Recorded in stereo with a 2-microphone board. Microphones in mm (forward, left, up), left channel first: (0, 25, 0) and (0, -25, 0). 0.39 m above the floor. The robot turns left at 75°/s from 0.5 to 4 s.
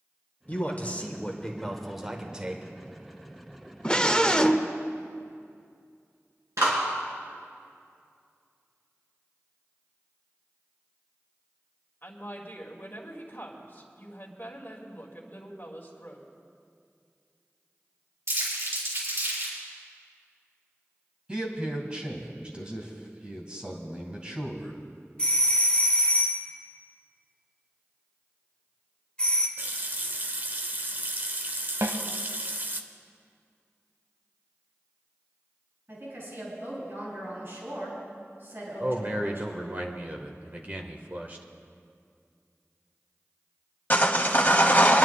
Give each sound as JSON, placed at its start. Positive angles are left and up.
{"t": 0.5, "sound": "a man speaking", "side_deg": 30, "distance_m": 1.3}
{"t": 3.8, "sound": "a scream", "side_deg": 20, "distance_m": 0.8}
{"t": 6.6, "sound": "a clap", "side_deg": -80, "distance_m": 4.5}
{"t": 12.0, "sound": "a woman speaking", "side_deg": 40, "distance_m": 1.9}
{"t": 18.3, "sound": "crumpling", "side_deg": -65, "distance_m": 5.5}
{"t": 21.3, "sound": "a man speaking", "side_deg": -25, "distance_m": 2.5}
{"t": 25.2, "sound": "a doorbell", "side_deg": 15, "distance_m": 1.6}
{"t": 29.6, "sound": "a running tap", "side_deg": -40, "distance_m": 0.8}
{"t": 31.8, "sound": "a snare drum", "side_deg": -65, "distance_m": 0.9}
{"t": 35.9, "sound": "a woman speaking", "side_deg": -55, "distance_m": 5.5}
{"t": 38.8, "sound": "a man speaking", "side_deg": -35, "distance_m": 0.9}
{"t": 43.9, "sound": "sawing", "side_deg": 30, "distance_m": 1.3}